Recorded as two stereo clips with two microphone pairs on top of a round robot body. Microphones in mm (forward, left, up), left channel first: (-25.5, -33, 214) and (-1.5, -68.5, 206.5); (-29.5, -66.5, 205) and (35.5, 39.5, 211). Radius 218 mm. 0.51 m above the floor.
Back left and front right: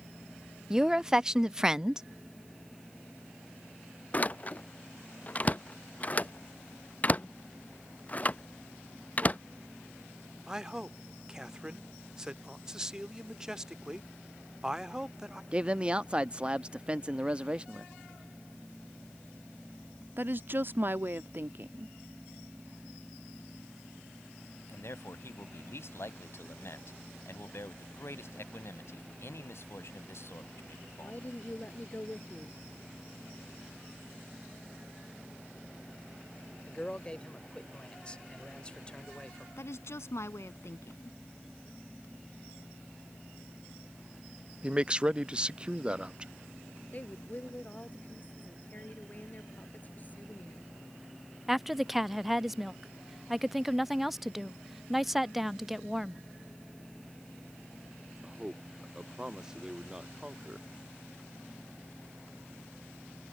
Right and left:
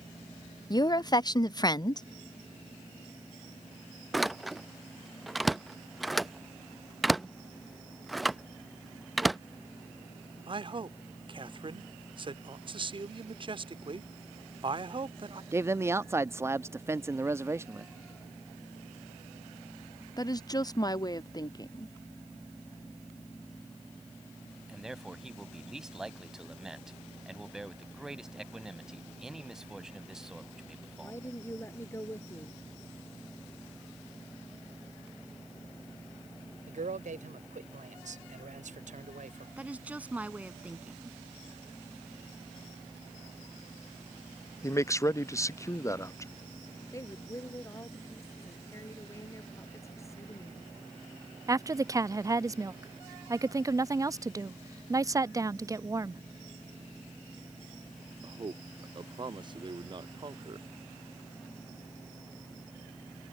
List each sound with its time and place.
0.7 s a woman speaking: 105° right
4.1 s a door slam: 155° left
10.5 s a man speaking: 10° left
15.5 s a man speaking: 10° right
20.2 s a woman speaking: 70° right
24.7 s a man speaking: 145° left
31.0 s a woman speaking: 170° left
36.7 s a man speaking: 50° left
39.6 s a woman speaking: 140° left
44.6 s a man speaking: 80° right
46.9 s a woman speaking: 170° left
51.5 s a woman speaking: 10° left
58.2 s a man speaking: 10° left